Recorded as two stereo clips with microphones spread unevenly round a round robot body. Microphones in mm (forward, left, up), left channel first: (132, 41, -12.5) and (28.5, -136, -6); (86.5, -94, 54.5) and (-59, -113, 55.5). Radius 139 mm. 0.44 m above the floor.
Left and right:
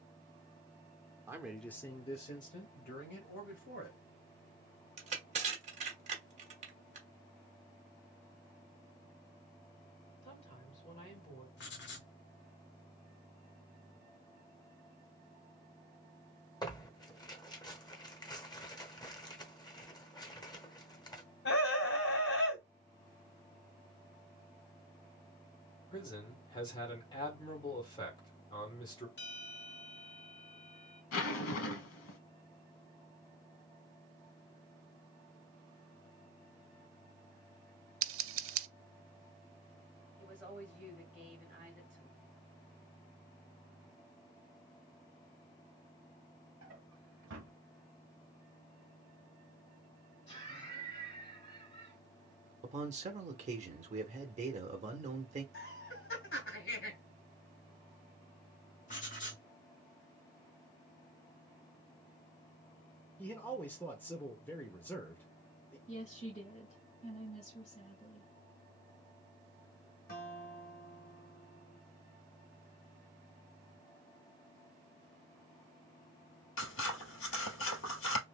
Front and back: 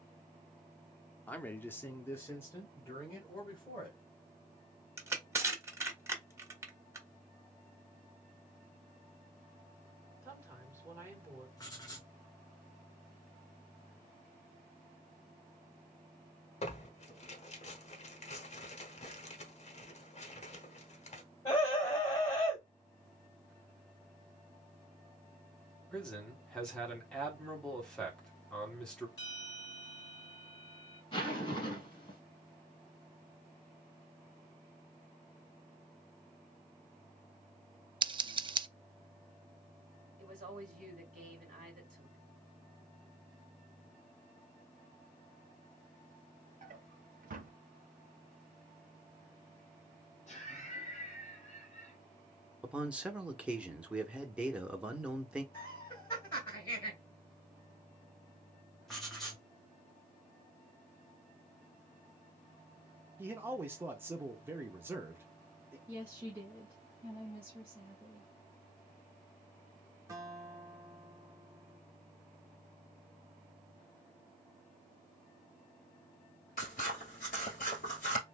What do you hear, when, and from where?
1.3 s a man speaking: 60° right, 0.8 m; by 4.0 s 85° left, 1.9 m
5.0 s crushing: 120° right, 1.3 m
10.2 s a woman speaking: 115° left, 1.5 m
11.6 s writing: 70° left, 0.7 m
16.6 s tearing paper: 5° right, 1.0 m
21.4 s a scream: 70° left, 2.5 m
25.9 s a man speaking: 85° left, 1.2 m
29.2 s a bell: 70° left, 2.5 m
31.1 s a zipper: 75° left, 0.7 m
38.0 s scissors: 110° right, 0.5 m
40.2 s a woman speaking: 155° left, 1.8 m
46.6 s a drawer: 160° right, 0.8 m
50.3 s laughter: 10° left, 2.5 m
52.6 s a man speaking: 95° right, 0.8 m
55.5 s laughter: 80° left, 1.9 m
58.9 s writing: 95° left, 1.3 m
63.2 s a man speaking: 130° left, 0.8 m
65.9 s a woman speaking: 115° left, 1.1 m
70.1 s a guitar: 115° left, 0.5 m
76.6 s scissors: 60° left, 1.8 m